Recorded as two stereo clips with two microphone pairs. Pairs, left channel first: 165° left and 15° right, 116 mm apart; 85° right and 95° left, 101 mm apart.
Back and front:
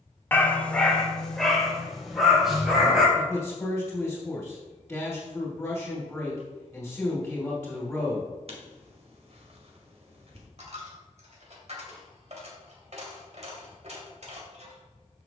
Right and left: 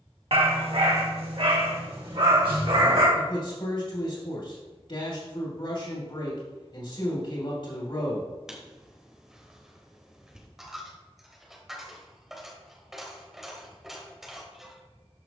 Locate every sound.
0.3 s a dog barking: 90° left, 1.1 m; by 3.0 s 70° left, 3 m
3.1 s a man speaking: 115° right, 2.5 m
8.5 s writing: 10° left, 1.7 m
10.6 s a dropped coin: 5° left, 2 m